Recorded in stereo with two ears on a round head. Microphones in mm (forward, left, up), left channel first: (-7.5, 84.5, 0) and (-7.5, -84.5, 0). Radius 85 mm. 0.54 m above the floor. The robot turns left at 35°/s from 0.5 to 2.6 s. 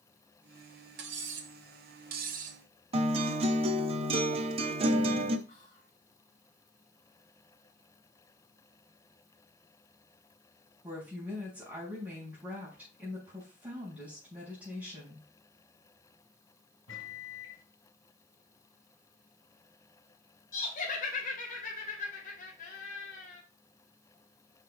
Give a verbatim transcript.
For a few minutes, I remained wrapped in the profoundest meditation.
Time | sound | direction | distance
1.0 | cutlery clinking | 80° right | 1.0 m
2.9 | a guitar | 30° right (ahead or behind) | 0.7 m
5.5 | whispering | 40° left (ahead or behind) | 3.5 m
10.8 | a woman speaking | 10° right (ahead or behind) | 4 m
16.9 | a microwave | 75° left (ahead or behind) | 2.5 m
20.5 | laughter | 45° left (ahead or behind) | 2 m